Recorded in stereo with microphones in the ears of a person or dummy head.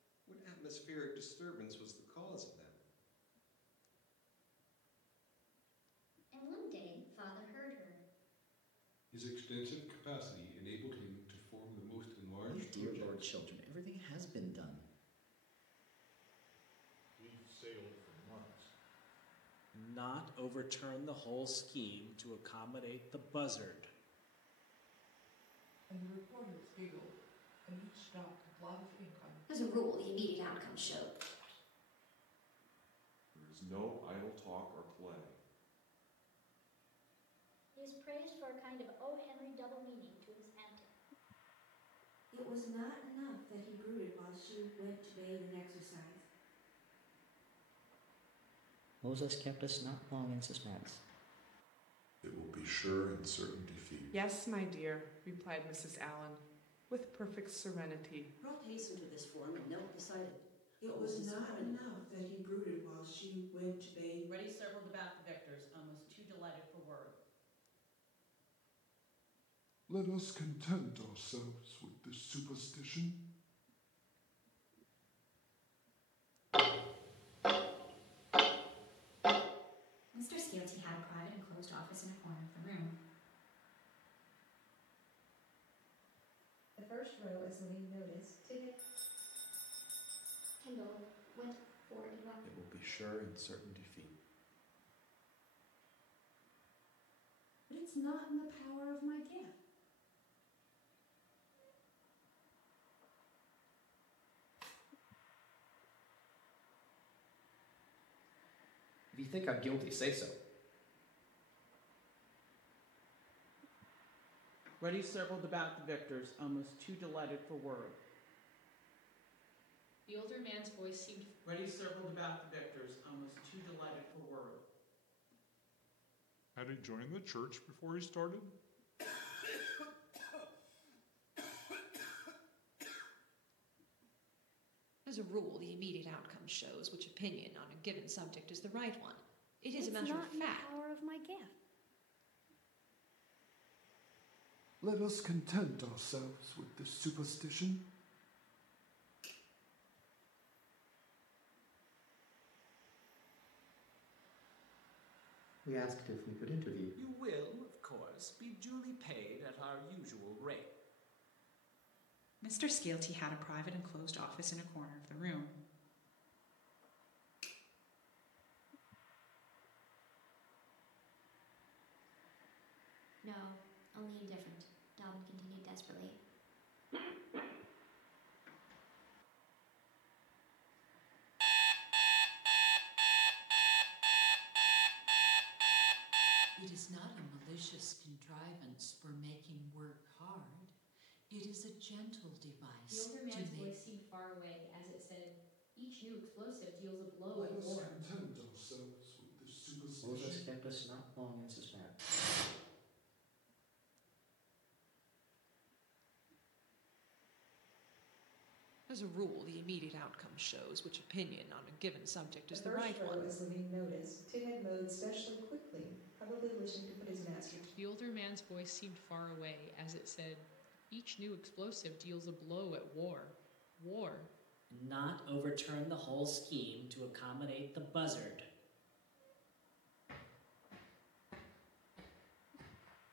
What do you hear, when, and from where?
0.3 s a man speaking: 60° left (ahead or behind), 1.8 m
6.3 s a woman speaking: 50° left (ahead or behind), 3.5 m
9.1 s a man speaking: 45° left (ahead or behind), 1.9 m
12.5 s a man speaking: 65° right (ahead or behind), 1.1 m
17.2 s a man speaking: 10° right (ahead or behind), 1.8 m
19.7 s a man speaking: 20° left (ahead or behind), 0.7 m
25.9 s a woman speaking: 20° right (ahead or behind), 4 m
29.5 s a woman speaking: 75° left (ahead or behind), 3 m
31.1 s a splash: 10° right (ahead or behind), 1.9 m
33.4 s a man speaking: 35° right (ahead or behind), 1.1 m
37.8 s a woman speaking: 15° right (ahead or behind), 2.5 m
42.3 s a woman speaking: 25° right (ahead or behind), 2.5 m
49.0 s a man speaking: 30° right (ahead or behind), 0.7 m
52.2 s a man speaking: 65° right (ahead or behind), 1.4 m
54.1 s a woman speaking: 10° right (ahead or behind), 1.2 m
58.4 s a woman speaking: 85° left, 2.5 m
60.8 s a woman speaking: 80° left, 2.5 m
64.3 s a woman speaking: 55° right (ahead or behind), 2.0 m
69.9 s a man speaking: 10° left (ahead or behind), 0.8 m
76.5 s ticking: centre (ahead or behind), 1.0 m
80.1 s a woman speaking: 70° left (ahead or behind), 3.5 m
86.8 s a woman speaking: 20° left (ahead or behind), 5 m
88.8 s a bell: 25° left (ahead or behind), 2 m
90.6 s a woman speaking: 15° right (ahead or behind), 2.5 m
92.4 s a man speaking: 10° left (ahead or behind), 1.3 m
97.7 s a woman speaking: 75° left (ahead or behind), 1.5 m
104.6 s a drawer: 10° right (ahead or behind), 3 m
109.1 s a man speaking: 10° left (ahead or behind), 1.1 m
114.8 s a woman speaking: 10° right (ahead or behind), 0.5 m
120.1 s a woman speaking: 35° left (ahead or behind), 2.5 m
121.5 s a woman speaking: 75° left (ahead or behind), 4 m
126.6 s a man speaking: 75° left (ahead or behind), 0.5 m
129.0 s a cough: 45° left (ahead or behind), 1.1 m
135.1 s a woman speaking: 55° right (ahead or behind), 1.0 m
139.8 s a woman speaking: 15° right (ahead or behind), 0.6 m
144.8 s a man speaking: 15° right (ahead or behind), 0.5 m
149.2 s a finger snap: 85° left, 4.5 m
155.7 s a man speaking: 55° left (ahead or behind), 1.1 m
157.0 s a man speaking: 65° right (ahead or behind), 0.9 m
162.4 s a woman speaking: 55° left (ahead or behind), 1.1 m
167.4 s a finger snap: 55° left (ahead or behind), 2 m
173.2 s a woman speaking: 70° right (ahead or behind), 1.4 m
176.9 s a cough: 25° right (ahead or behind), 0.7 m
181.4 s an alarm clock: 35° right (ahead or behind), 0.7 m
186.6 s a woman speaking: 80° right, 1.5 m
192.9 s a woman speaking: 20° left (ahead or behind), 3 m
197.3 s a man speaking: 20° right (ahead or behind), 2 m
200.0 s a man speaking: 35° right (ahead or behind), 2 m
202.0 s dripping: 65° right (ahead or behind), 1.8 m
208.9 s a woman speaking: 60° right (ahead or behind), 0.6 m
212.5 s a woman speaking: 35° right (ahead or behind), 2.5 m
217.8 s a woman speaking: 45° left (ahead or behind), 0.7 m
224.7 s a man speaking: 65° right (ahead or behind), 1.6 m
230.1 s footsteps: 50° left (ahead or behind), 3.5 m; by 233.0 s 40° right (ahead or behind), 2.5 m